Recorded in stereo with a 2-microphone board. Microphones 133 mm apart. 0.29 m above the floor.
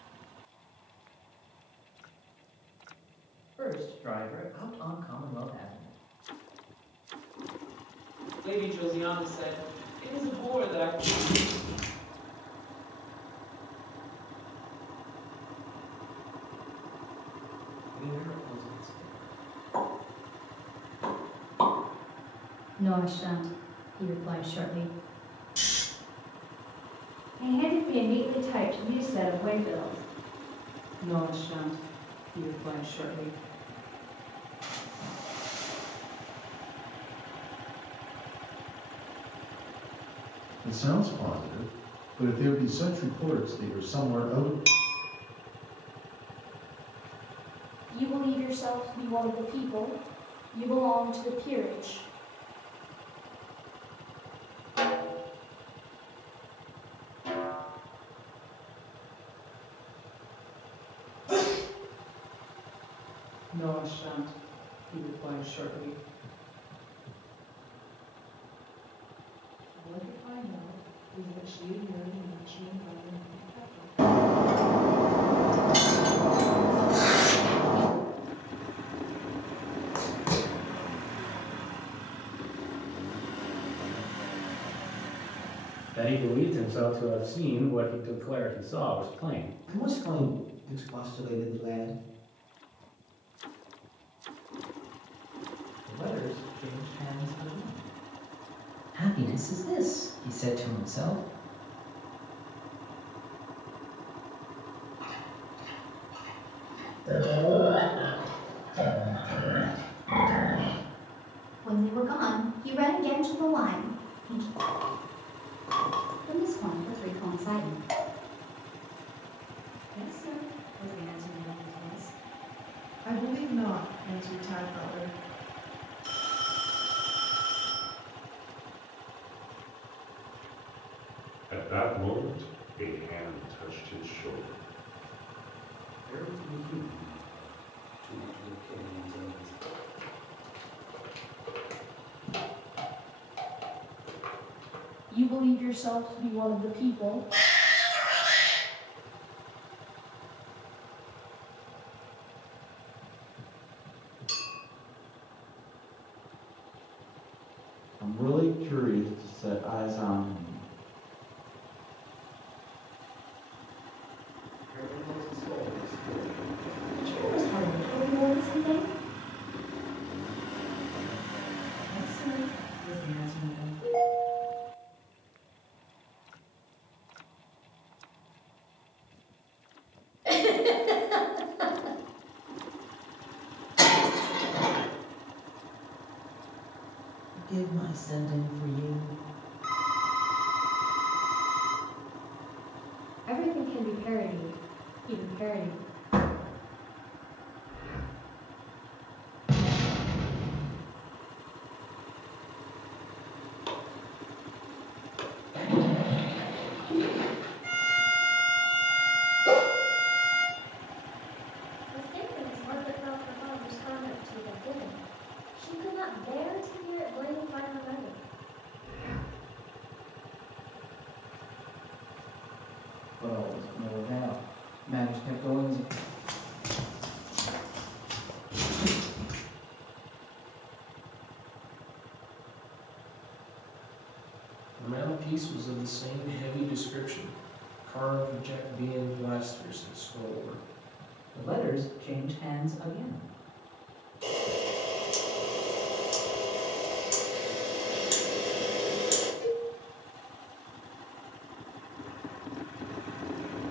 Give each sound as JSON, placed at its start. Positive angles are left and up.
{"t": 3.6, "sound": "a man speaking", "side_deg": 25, "distance_m": 0.9}
{"t": 8.4, "sound": "a woman speaking", "side_deg": -35, "distance_m": 1.8}
{"t": 11.0, "sound": "crumpling", "side_deg": 65, "distance_m": 0.6}
{"t": 17.9, "sound": "a man speaking", "side_deg": 20, "distance_m": 1.1}
{"t": 19.7, "sound": "a pop", "side_deg": 20, "distance_m": 1.3}
{"t": 22.8, "sound": "a woman speaking", "side_deg": 0, "distance_m": 0.9}
{"t": 25.6, "sound": "snoring", "side_deg": 75, "distance_m": 0.8}
{"t": 27.4, "sound": "a woman speaking", "side_deg": -35, "distance_m": 1.4}
{"t": 31.0, "sound": "a woman speaking", "side_deg": -25, "distance_m": 1.3}
{"t": 34.6, "sound": "a splash", "side_deg": 5, "distance_m": 1.6}
{"t": 40.6, "sound": "a man speaking", "side_deg": -20, "distance_m": 1.0}
{"t": 44.7, "sound": "a bell", "side_deg": 45, "distance_m": 0.6}
{"t": 47.9, "sound": "a woman speaking", "side_deg": 20, "distance_m": 1.0}
{"t": 54.8, "sound": "a snare drum", "side_deg": -30, "distance_m": 0.7}
{"t": 57.2, "sound": "a snare drum", "side_deg": 65, "distance_m": 0.9}
{"t": 61.3, "sound": "a sneeze", "side_deg": 5, "distance_m": 1.0}
{"t": 63.5, "sound": "a woman speaking", "side_deg": 25, "distance_m": 1.4}
{"t": 69.7, "sound": "a woman speaking", "side_deg": -35, "distance_m": 1.6}
{"t": 74.0, "sound": "breaking glass", "side_deg": -75, "distance_m": 0.8}
{"t": 76.9, "sound": "tearing paper", "side_deg": 0, "distance_m": 1.5}
{"t": 80.0, "sound": "writing", "side_deg": 15, "distance_m": 0.6}
{"t": 86.0, "sound": "a man speaking", "side_deg": 15, "distance_m": 0.9}
{"t": 89.7, "sound": "a man speaking", "side_deg": -35, "distance_m": 1.5}
{"t": 95.9, "sound": "a man speaking", "side_deg": -20, "distance_m": 1.7}
{"t": 98.9, "sound": "a man speaking", "side_deg": 0, "distance_m": 1.3}
{"t": 105.0, "sound": "chewing", "side_deg": -35, "distance_m": 1.2}
{"t": 111.6, "sound": "a woman speaking", "side_deg": -20, "distance_m": 1.8}
{"t": 114.6, "sound": "knocking", "side_deg": 10, "distance_m": 0.6}
{"t": 116.3, "sound": "a woman speaking", "side_deg": 25, "distance_m": 0.9}
{"t": 117.9, "sound": "dripping", "side_deg": 0, "distance_m": 0.5}
{"t": 119.9, "sound": "a woman speaking", "side_deg": -15, "distance_m": 1.1}
{"t": 123.0, "sound": "a woman speaking", "side_deg": 10, "distance_m": 1.1}
{"t": 126.0, "sound": "a phone ringing", "side_deg": -40, "distance_m": 1.8}
{"t": 131.5, "sound": "a man speaking", "side_deg": 30, "distance_m": 1.5}
{"t": 136.1, "sound": "a man speaking", "side_deg": -40, "distance_m": 1.3}
{"t": 139.6, "sound": "a rattle", "side_deg": 55, "distance_m": 0.5}
{"t": 145.1, "sound": "a woman speaking", "side_deg": -10, "distance_m": 1.4}
{"t": 147.3, "sound": "a shout", "side_deg": -20, "distance_m": 1.1}
{"t": 154.3, "sound": "a clink", "side_deg": -60, "distance_m": 1.2}
{"t": 158.0, "sound": "a man speaking", "side_deg": 0, "distance_m": 1.0}
{"t": 164.7, "sound": "a man speaking", "side_deg": 0, "distance_m": 2.0}
{"t": 167.0, "sound": "a woman speaking", "side_deg": -40, "distance_m": 1.9}
{"t": 171.9, "sound": "a woman speaking", "side_deg": 15, "distance_m": 1.3}
{"t": 173.8, "sound": "a ringtone", "side_deg": 10, "distance_m": 0.9}
{"t": 180.2, "sound": "a giggle", "side_deg": -30, "distance_m": 0.6}
{"t": 183.8, "sound": "breaking glass", "side_deg": 35, "distance_m": 0.7}
{"t": 187.3, "sound": "a woman speaking", "side_deg": 0, "distance_m": 1.1}
{"t": 189.6, "sound": "a phone ringing", "side_deg": 10, "distance_m": 0.8}
{"t": 193.3, "sound": "a woman speaking", "side_deg": 20, "distance_m": 1.1}
{"t": 196.1, "sound": "a door slam", "side_deg": -55, "distance_m": 1.6}
{"t": 197.7, "sound": "breathing", "side_deg": 20, "distance_m": 1.9}
{"t": 199.5, "sound": "an explosion", "side_deg": 0, "distance_m": 0.8}
{"t": 203.7, "sound": "chopping", "side_deg": -40, "distance_m": 0.7}
{"t": 205.5, "sound": "a splash", "side_deg": -55, "distance_m": 1.9}
{"t": 207.6, "sound": "a violin", "side_deg": -15, "distance_m": 1.2}
{"t": 209.4, "sound": "a dog barking", "side_deg": -15, "distance_m": 1.5}
{"t": 211.9, "sound": "a woman speaking", "side_deg": 40, "distance_m": 1.2}
{"t": 218.8, "sound": "breathing", "side_deg": -70, "distance_m": 0.6}
{"t": 223.2, "sound": "a man speaking", "side_deg": 15, "distance_m": 0.9}
{"t": 225.9, "sound": "running footsteps", "side_deg": -25, "distance_m": 0.9}
{"t": 228.5, "sound": "crumpling", "side_deg": -15, "distance_m": 1.9}
{"t": 234.8, "sound": "a man speaking", "side_deg": 5, "distance_m": 1.5}
{"t": 241.3, "sound": "a man speaking", "side_deg": 15, "distance_m": 1.7}
{"t": 244.2, "sound": "a camera shutter", "side_deg": -45, "distance_m": 1.9}
{"t": 249.4, "sound": "a cowbell", "side_deg": -25, "distance_m": 1.7}